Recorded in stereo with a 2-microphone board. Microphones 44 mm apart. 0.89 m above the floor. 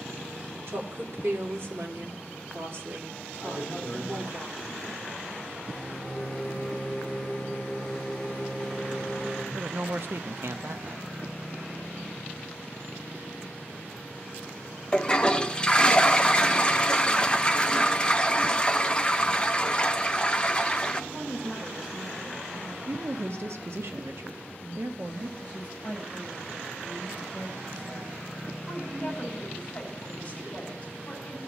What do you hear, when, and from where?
0.7 s a woman speaking: 65° right (ahead or behind), 2.5 m
3.4 s a man speaking: 35° left (ahead or behind), 2.5 m
5.7 s a microwave: 10° left (ahead or behind), 7 m
9.5 s a man speaking: 60° right (ahead or behind), 0.6 m
14.9 s a toilet flushing: 20° left (ahead or behind), 0.7 m
21.1 s a woman speaking: 15° right (ahead or behind), 8.5 m
22.9 s a woman speaking: 65° right (ahead or behind), 1.1 m
25.4 s a woman speaking: 30° left (ahead or behind), 4 m
28.7 s a woman speaking: 30° left (ahead or behind), 6.5 m